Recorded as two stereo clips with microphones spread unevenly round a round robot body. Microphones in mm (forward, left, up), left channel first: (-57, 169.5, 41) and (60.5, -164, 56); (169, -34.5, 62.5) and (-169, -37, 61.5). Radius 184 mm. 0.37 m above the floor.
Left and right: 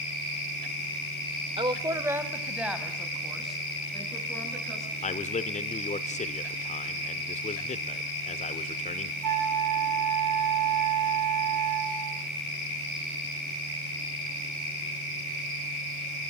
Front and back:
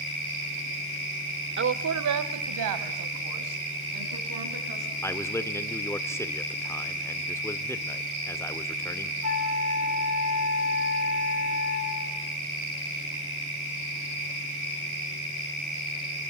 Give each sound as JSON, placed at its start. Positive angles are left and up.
{"t": 1.6, "sound": "a woman speaking", "azimuth_deg": -145, "distance_m": 1.3}
{"t": 5.0, "sound": "a man speaking", "azimuth_deg": 75, "distance_m": 0.9}
{"t": 9.2, "sound": "a flute", "azimuth_deg": -40, "distance_m": 2.5}